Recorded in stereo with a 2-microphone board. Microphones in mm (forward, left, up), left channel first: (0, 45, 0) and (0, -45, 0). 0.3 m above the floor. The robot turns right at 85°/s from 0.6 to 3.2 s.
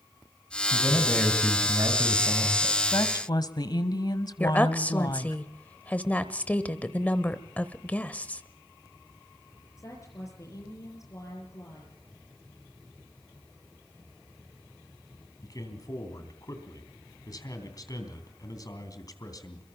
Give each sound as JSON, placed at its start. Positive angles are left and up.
{"t": 0.7, "sound": "a man speaking", "azimuth_deg": 125, "distance_m": 5.0}
{"t": 2.9, "sound": "a woman speaking", "side_deg": 35, "distance_m": 1.4}
{"t": 4.4, "sound": "a woman speaking", "side_deg": 15, "distance_m": 0.9}
{"t": 9.8, "sound": "a woman speaking", "side_deg": 40, "distance_m": 7.0}
{"t": 15.4, "sound": "a man speaking", "side_deg": 45, "distance_m": 3.0}